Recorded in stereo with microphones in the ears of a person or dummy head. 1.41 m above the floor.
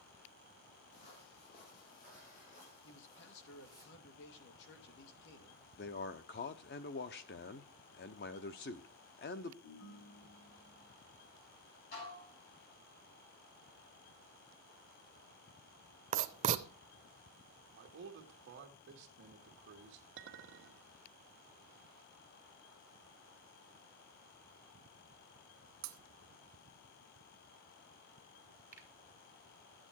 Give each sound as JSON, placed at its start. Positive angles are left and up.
{"t": 0.9, "sound": "footsteps", "side_deg": 60, "distance_m": 4.5}
{"t": 2.8, "sound": "a man speaking", "side_deg": 60, "distance_m": 2.5}
{"t": 5.8, "sound": "a man speaking", "side_deg": 45, "distance_m": 0.8}
{"t": 9.6, "sound": "a ringtone", "side_deg": 70, "distance_m": 3.5}
{"t": 11.9, "sound": "dishes clattering", "side_deg": 55, "distance_m": 6.5}
{"t": 16.1, "sound": "writing", "side_deg": -25, "distance_m": 0.6}
{"t": 17.8, "sound": "a man speaking", "side_deg": -60, "distance_m": 1.6}
{"t": 20.2, "sound": "a clink", "side_deg": -65, "distance_m": 1.3}
{"t": 25.8, "sound": "breaking glass", "side_deg": -60, "distance_m": 1.7}
{"t": 28.7, "sound": "a finger snap", "side_deg": -10, "distance_m": 3.5}